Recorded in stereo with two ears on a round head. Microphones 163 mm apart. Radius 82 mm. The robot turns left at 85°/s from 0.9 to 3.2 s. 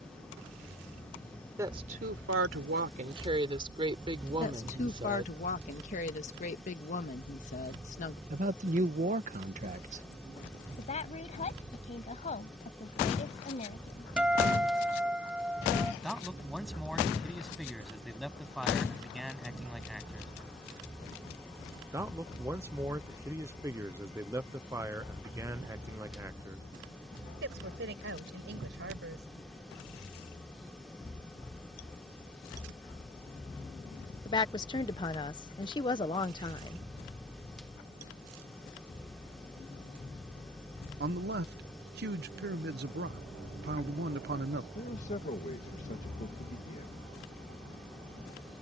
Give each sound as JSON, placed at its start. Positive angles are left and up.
{"t": 1.6, "sound": "a woman speaking", "azimuth_deg": -15}
{"t": 4.4, "sound": "a woman speaking", "side_deg": 40}
{"t": 8.3, "sound": "a man speaking", "side_deg": -45}
{"t": 10.8, "sound": "a woman speaking", "side_deg": 40}
{"t": 14.2, "sound": "a guitar", "side_deg": -5}
{"t": 16.0, "sound": "a man speaking", "side_deg": 0}
{"t": 21.9, "sound": "a man speaking", "side_deg": -15}
{"t": 27.4, "sound": "a woman speaking", "side_deg": -65}
{"t": 34.2, "sound": "a woman speaking", "side_deg": 25}
{"t": 41.0, "sound": "a man speaking", "side_deg": -55}
{"t": 44.8, "sound": "a man speaking", "side_deg": 40}